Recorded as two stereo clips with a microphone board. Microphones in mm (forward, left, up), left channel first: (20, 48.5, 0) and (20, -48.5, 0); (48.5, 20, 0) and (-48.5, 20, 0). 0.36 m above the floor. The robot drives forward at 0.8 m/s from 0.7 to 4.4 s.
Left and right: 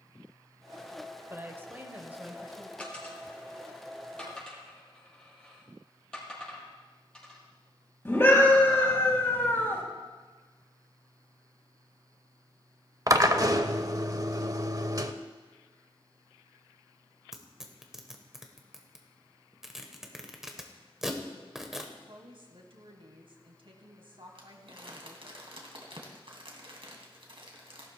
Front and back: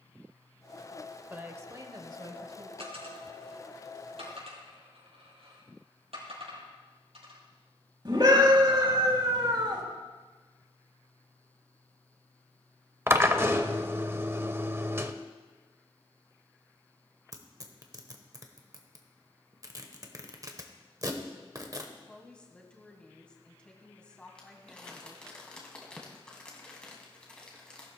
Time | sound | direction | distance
1.3 | a woman speaking | 125° right | 1.0 m
2.8 | a dropped coin | 165° left | 2.5 m
8.1 | a scream | 150° left | 2.5 m
13.1 | a drill | 125° right | 0.6 m
17.3 | tearing paper | 170° right | 1.2 m
22.1 | a woman speaking | 80° right | 1.9 m
24.4 | crumpling | 80° right | 2 m